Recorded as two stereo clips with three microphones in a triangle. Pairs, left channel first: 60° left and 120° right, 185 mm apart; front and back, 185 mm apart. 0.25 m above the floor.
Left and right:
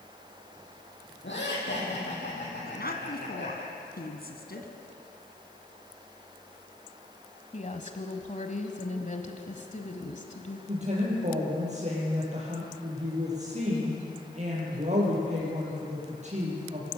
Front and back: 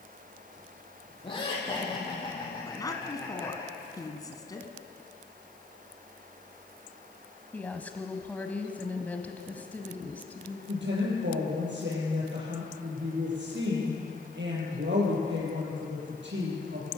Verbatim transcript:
Not before, he insisted. He asked little parties and invented festivities to do. Lieutenant Baldwin saying that the hunt would be worth seeing and well repay one for the fatigue of the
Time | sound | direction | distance
1.2 | laughter | 60° left | 8.5 m
2.6 | a woman speaking | 70° left | 2 m
7.5 | a woman speaking | 80° left | 1.2 m
10.7 | a woman speaking | 170° right | 7 m